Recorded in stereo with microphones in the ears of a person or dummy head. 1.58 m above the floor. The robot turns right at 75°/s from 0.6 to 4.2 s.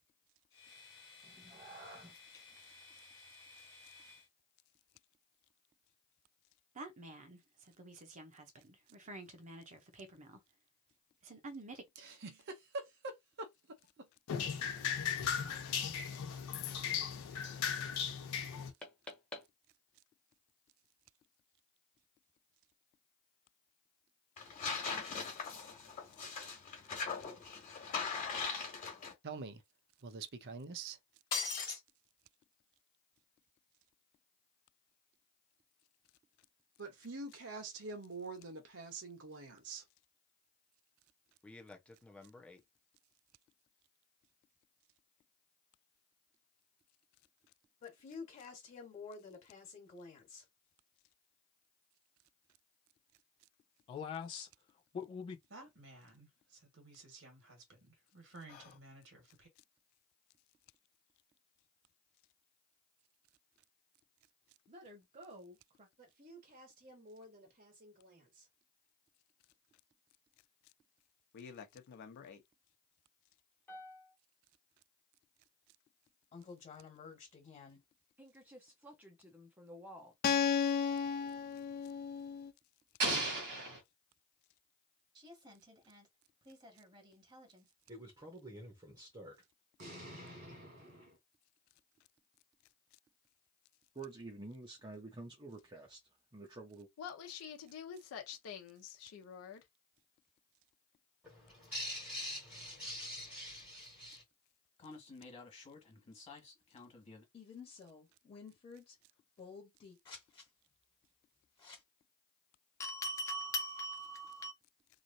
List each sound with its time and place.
1.2 s a cat meowing: 10° right (ahead or behind), 0.9 m; by 2.1 s 20° right (ahead or behind), 0.9 m
6.8 s a woman speaking: 40° right (ahead or behind), 0.7 m
11.9 s a giggle: 60° right (ahead or behind), 0.6 m
14.3 s dripping: 85° left, 1.0 m
18.8 s knocking: 5° left (ahead or behind), 0.8 m
24.4 s tearing paper: 40° left (ahead or behind), 1.2 m
29.2 s a man speaking: 65° right (ahead or behind), 0.6 m
31.3 s breaking glass: 20° left (ahead or behind), 1.5 m
36.8 s a woman speaking: 75° right (ahead or behind), 1.1 m
41.4 s a man speaking: centre (ahead or behind), 0.8 m
47.8 s a woman speaking: 40° left (ahead or behind), 1.3 m
53.9 s a man speaking: 25° left (ahead or behind), 0.5 m
55.5 s a woman speaking: 80° right, 1.5 m
58.5 s whispering: 40° left (ahead or behind), 0.8 m
64.7 s a woman speaking: 40° right (ahead or behind), 0.7 m
66.0 s a woman speaking: 50° right (ahead or behind), 1.4 m
71.3 s a man speaking: 55° left (ahead or behind), 0.8 m
73.7 s a piano: 10° left (ahead or behind), 0.9 m
76.3 s a woman speaking: 35° left (ahead or behind), 1.3 m
78.2 s a woman speaking: 10° right (ahead or behind), 0.6 m
80.2 s a guitar: 45° left (ahead or behind), 0.7 m
83.0 s an explosion: 50° right (ahead or behind), 1.6 m
85.2 s a woman speaking: 30° right (ahead or behind), 1.8 m
87.9 s a man speaking: 25° right (ahead or behind), 0.8 m
89.8 s an explosion: 55° right (ahead or behind), 2 m
94.0 s a man speaking: 25° right (ahead or behind), 0.5 m
97.0 s a woman speaking: 75° left (ahead or behind), 0.8 m
101.2 s a bird: 5° right (ahead or behind), 1.4 m
104.8 s a man speaking: 30° left (ahead or behind), 1.5 m
107.3 s a woman speaking: 25° left (ahead or behind), 1.1 m
110.0 s scissors: 25° left (ahead or behind), 1.1 m
112.8 s a doorbell: 10° left (ahead or behind), 0.7 m